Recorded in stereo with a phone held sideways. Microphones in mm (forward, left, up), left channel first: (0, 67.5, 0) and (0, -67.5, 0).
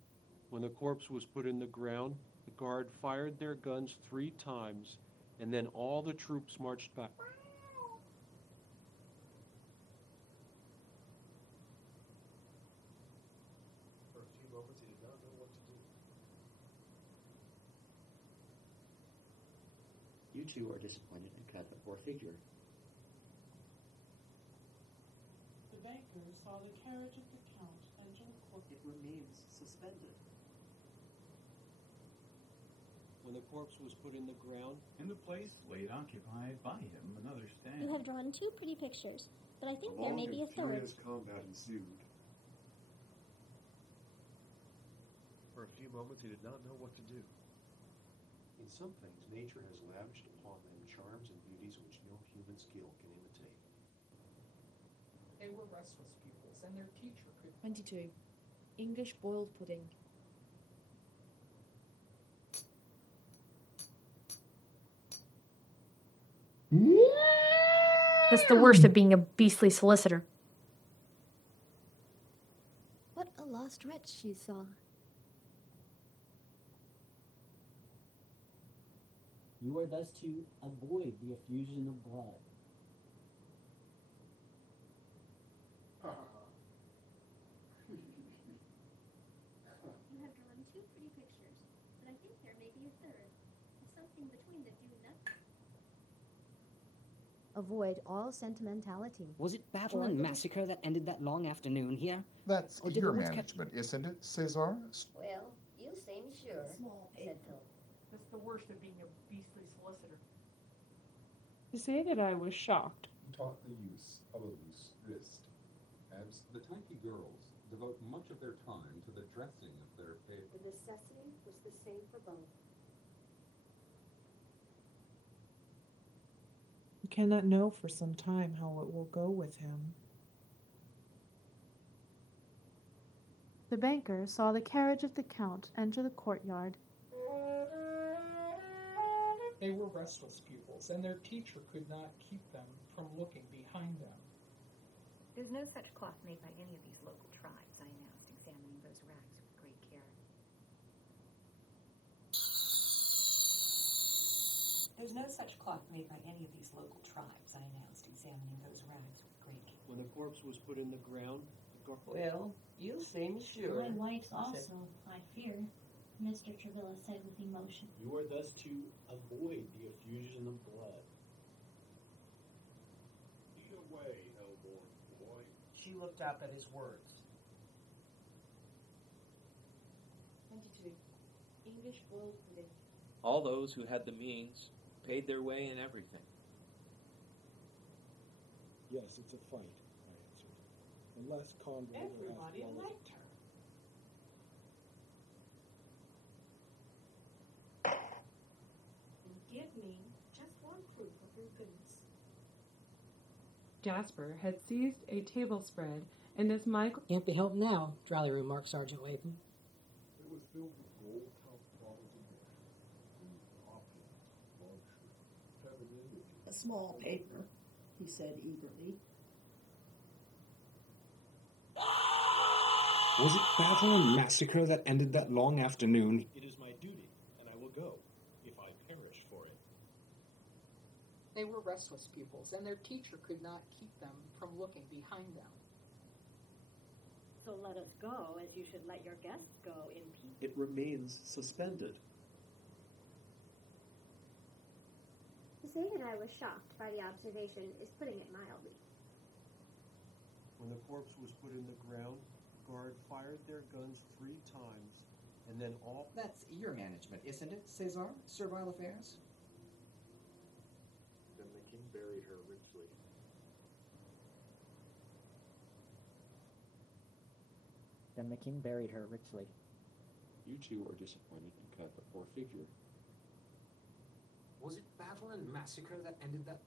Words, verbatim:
When the corpse was put in the ground, the guard fired their guns three times, and then all the troops marched back. First team over did not know what to do. You two are disappointed and cut a poor figure. The banker saw the carriage of the Count enter the court. It remains suspended. When the corpse was put in the ground, and the place laid occupied by him, another stag. You have drawn two pretty pictures, but I think there may be a third. Furious combat ensued. For a few moments, he did not know what to do. In some things, nature has lavished upon them charms and beauties which no human skill can imitate. They were restless pupils, and their teacher could... twenty-two. English boiled pudding. That's the worst of being a beastly solicitor. What a lost wretch she saw. You are thus to avoid the effusion of blood. You have drawn two pretty pictures, but I think there may be a third. Something between the do nothing. Avoid all sentimentality. Was it battle and massacre that ended that long afternoon here? That's your management, isn't it, Cesar? Well, you seem sure, said Phil. That's the worst of being a beastly solicitor. To say that I was shocked. Taught the use of a loose wrist, as the Tyche girls devote much of their time to the dressing of their favorite. The necessity was the same for both. We cannot know for some time how it will go with him. The banker saw the carriage of the Count enter the courtyard. They were restless pupils, and their teacher could not keep them from looking behind them. There's no such cloth made by any of these local tribes, I announced, examining those rags with great care. There's no such cloth made by any of these local tribes, I announced, examining those rags with great care. When the corpse was put in the ground, the gar- Well, you seem sure. My wife's also, I fear, Mister Travilla said with emotion. You are thus to avoid the effusion of blood. Lead away, Hellborn boy. She looked up at his words. twenty-two. English boiled pudding. All those who had the means paid their way in everything. Yes, it's a fight, I answered. Unless Condor Everybody liked her. Give me just one proof of your goodness. Jasper had seized a table spread, and as Michael... Can't be helped now, dryly remarked Sergeant Watham. It was filled with gold cup bottles of wine, a small paper, he said eagerly. Was it battle and massacre that ended that long afternoon? It is my duty, and I will go. They were restless pupils, and their teacher could not keep them from looking behind them. So let us go, as you should let your guests go in peace. It remains suspended. To say that I was shocked by the observation is putting it mildly. When the corpse was put in the ground, the guard fired their guns three times, and then all... That's your management, isn't it, Cesar? Servile affairs? Then the king buried her richly. Then the king buried her richly. You two are disappointed and cut the poor figure. Was it battle and massacre that ended that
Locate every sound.
0.5 s a man speaking: 10° right (ahead or behind), 0.6 m
7.2 s a cat meowing: 80° right, 7 m
14.1 s a man speaking: 45° right (ahead or behind), 3.5 m
20.3 s a man speaking: 75° right (ahead or behind), 2 m
25.7 s a woman speaking: 50° right (ahead or behind), 4 m
28.7 s a man speaking: 85° right, 9 m
33.2 s a man speaking: 55° right (ahead or behind), 1.4 m
35.0 s a man speaking: 70° right (ahead or behind), 6.5 m
37.8 s a woman speaking: 40° left (ahead or behind), 0.5 m
39.9 s a man speaking: 85° right, 6 m
45.5 s a man speaking: 10° left (ahead or behind), 1.0 m
48.6 s a man speaking: 60° right (ahead or behind), 2.5 m
55.4 s a woman speaking: 80° right, 5 m
57.6 s a woman speaking: 75° right (ahead or behind), 1.1 m
62.5 s a clink: 50° left (ahead or behind), 0.8 m
66.7 s a scream: 30° left (ahead or behind), 1.1 m
68.3 s a woman speaking: centre (ahead or behind), 0.6 m
73.2 s a woman speaking: 5° left (ahead or behind), 0.8 m
79.6 s a man speaking: 45° right (ahead or behind), 6 m
86.0 s laughter: 40° right (ahead or behind), 2.5 m
90.1 s a woman speaking: 85° right, 8.5 m
95.3 s tapping: 45° right (ahead or behind), 3 m
97.5 s a woman speaking: 20° right (ahead or behind), 0.5 m
99.4 s a man speaking: 55° left (ahead or behind), 0.5 m
102.5 s a man speaking: 30° left (ahead or behind), 0.9 m
105.1 s a woman speaking: 10° right (ahead or behind), 2.5 m
106.6 s a woman speaking: 70° right (ahead or behind), 5 m
108.1 s a woman speaking: 80° right, 5.5 m
111.7 s a woman speaking: 55° left (ahead or behind), 0.8 m
113.2 s a man speaking: 35° right (ahead or behind), 5.5 m
116.5 s a man speaking: 45° right (ahead or behind), 7 m
120.5 s a woman speaking: 50° right (ahead or behind), 5.5 m
127.0 s a woman speaking: 55° right (ahead or behind), 0.9 m
133.7 s a woman speaking: 20° left (ahead or behind), 0.5 m
137.1 s a flute: 40° right (ahead or behind), 3 m
139.6 s a woman speaking: 60° right (ahead or behind), 4 m
145.4 s a woman speaking: 15° left (ahead or behind), 1.5 m
152.3 s laughter: 40° right (ahead or behind), 0.5 m
155.0 s a woman speaking: 45° right (ahead or behind), 3.5 m
159.9 s a man speaking: 70° right (ahead or behind), 1.8 m
162.1 s a woman speaking: 55° right (ahead or behind), 4 m
163.6 s a woman speaking: 55° right (ahead or behind), 6.5 m
168.0 s a man speaking: 70° right (ahead or behind), 3 m
173.6 s a man speaking: 55° right (ahead or behind), 2 m
175.7 s a woman speaking: 35° right (ahead or behind), 5.5 m
180.5 s a woman speaking: 70° right (ahead or behind), 2 m
183.2 s a man speaking: 45° right (ahead or behind), 0.9 m
188.9 s a man speaking: 60° right (ahead or behind), 0.9 m
191.9 s a woman speaking: 60° right (ahead or behind), 4 m
197.8 s a gunshot: 75° left (ahead or behind), 0.6 m
199.2 s a woman speaking: 65° right (ahead or behind), 6.5 m
203.8 s a woman speaking: 10° left (ahead or behind), 1.0 m
207.1 s a man speaking: 40° right (ahead or behind), 0.7 m
210.2 s a man speaking: 70° right (ahead or behind), 4.5 m
216.5 s a woman speaking: 85° right, 1.3 m
221.8 s a scream: 50° left (ahead or behind), 1.2 m
223.2 s a man speaking: 65° left (ahead or behind), 0.8 m
226.3 s a man speaking: 60° left (ahead or behind), 1.1 m
231.3 s a woman speaking: 35° right (ahead or behind), 2.5 m
237.4 s a woman speaking: 10° right (ahead or behind), 1.8 m
240.4 s a man speaking: 65° right (ahead or behind), 1.5 m
245.6 s a woman speaking: 25° right (ahead or behind), 2.0 m
250.6 s a man speaking: 30° right (ahead or behind), 1.7 m
256.1 s a man speaking: 50° right (ahead or behind), 1.7 m
261.4 s a man speaking: 15° right (ahead or behind), 1.8 m
268.2 s a man speaking: 10° left (ahead or behind), 0.5 m
270.4 s a man speaking: 65° right (ahead or behind), 1.7 m
274.6 s a man speaking: 30° right (ahead or behind), 3.5 m